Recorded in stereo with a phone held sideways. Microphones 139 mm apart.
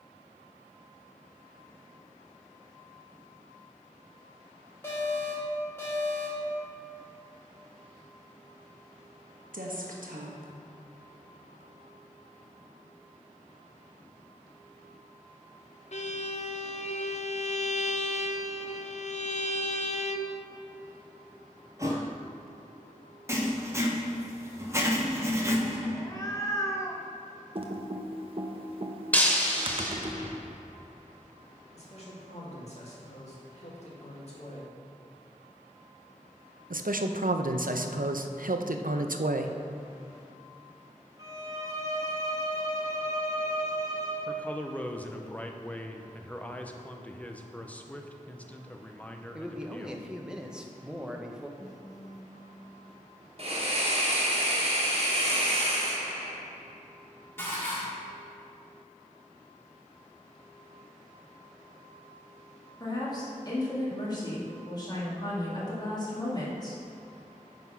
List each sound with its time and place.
4.8 s an alarm: 15° left (ahead or behind), 2.5 m
9.5 s a woman speaking: 80° right, 1.1 m
15.9 s a violin: 55° left (ahead or behind), 0.5 m
21.8 s a thud: 20° right (ahead or behind), 1.2 m
23.3 s writing: 20° right (ahead or behind), 1.2 m
25.9 s a cat meowing: 25° left (ahead or behind), 0.9 m
27.6 s typing on a keyboard: 40° right (ahead or behind), 0.6 m
29.1 s breaking glass: 10° left (ahead or behind), 1.4 m
31.7 s a man speaking: 50° left (ahead or behind), 2 m
36.7 s a man speaking: 85° right, 0.6 m
41.2 s a violin: 25° right (ahead or behind), 1.5 m
44.3 s a man speaking: 10° left (ahead or behind), 0.6 m
49.4 s a man speaking: 5° right (ahead or behind), 0.8 m
51.6 s a phone buzzing: 25° left (ahead or behind), 0.6 m
53.4 s a hiss: 45° right (ahead or behind), 1.5 m
57.4 s dishes clattering: 15° left (ahead or behind), 1.8 m
62.8 s a woman speaking: 30° left (ahead or behind), 2.0 m